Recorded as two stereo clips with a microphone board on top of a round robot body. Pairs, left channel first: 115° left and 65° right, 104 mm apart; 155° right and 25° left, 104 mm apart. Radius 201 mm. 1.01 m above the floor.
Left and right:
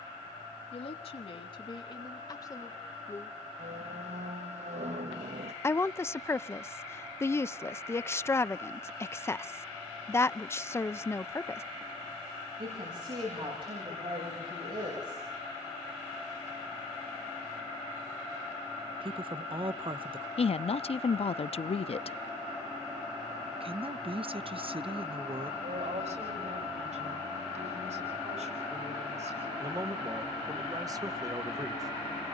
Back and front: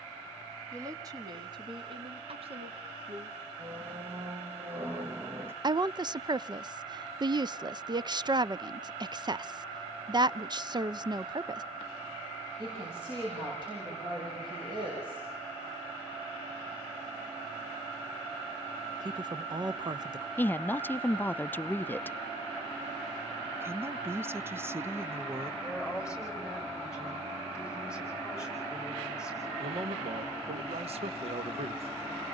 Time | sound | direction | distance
0.7 | a woman speaking | 85° left | 2.5 m
3.6 | a squeak | 50° right | 0.8 m
5.6 | a woman speaking | 55° left | 0.7 m
12.6 | a woman speaking | 25° right | 8.5 m
19.0 | a woman speaking | 25° right | 0.8 m
20.4 | a woman speaking | 130° left | 0.7 m
23.6 | a woman speaking | 45° right | 1.0 m
25.6 | a woman speaking | 60° right | 8.5 m
29.6 | a man speaking | 10° right | 1.4 m